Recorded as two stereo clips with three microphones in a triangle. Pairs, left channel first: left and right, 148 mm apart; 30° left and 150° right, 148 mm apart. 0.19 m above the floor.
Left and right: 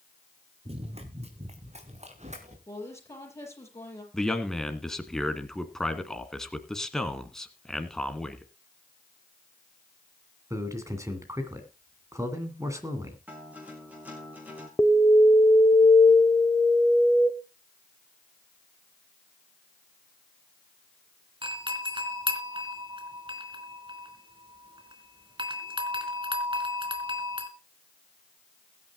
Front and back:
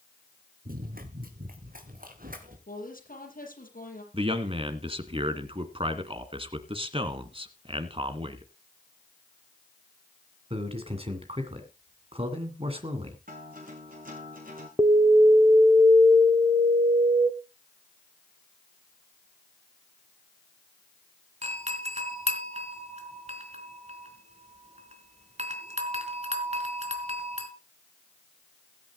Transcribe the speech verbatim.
While this contest was going on, the young man disappeared into a private office with the stones, and Tom waited. Food is consumed quickly, clothing more slowly.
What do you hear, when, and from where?
0.7 s running footsteps: 140° right, 2.5 m; by 2.6 s 130° right, 4 m
2.7 s a woman speaking: 20° left, 5.5 m
4.1 s a man speaking: 175° left, 1.8 m
10.5 s a man speaking: 145° right, 2 m
13.3 s a guitar: 170° right, 5.5 m
14.8 s an alarm: 160° left, 0.8 m
21.4 s a doorbell: 135° right, 3 m